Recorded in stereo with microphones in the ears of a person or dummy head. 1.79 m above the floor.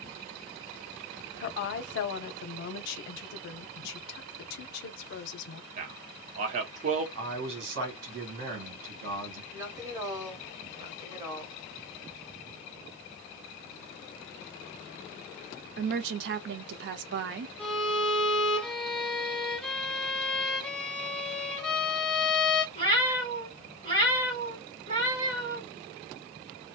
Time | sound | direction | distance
1.4 | a woman speaking | 60° left (ahead or behind) | 0.6 m
5.8 | a man speaking | 40° right (ahead or behind) | 0.9 m
7.2 | a man speaking | 65° right (ahead or behind) | 1.6 m
9.5 | a woman speaking | 15° right (ahead or behind) | 1.0 m
15.8 | a woman speaking | 60° right (ahead or behind) | 0.5 m
17.6 | a violin | 5° left (ahead or behind) | 0.7 m
22.8 | a cat meowing | 40° right (ahead or behind) | 2 m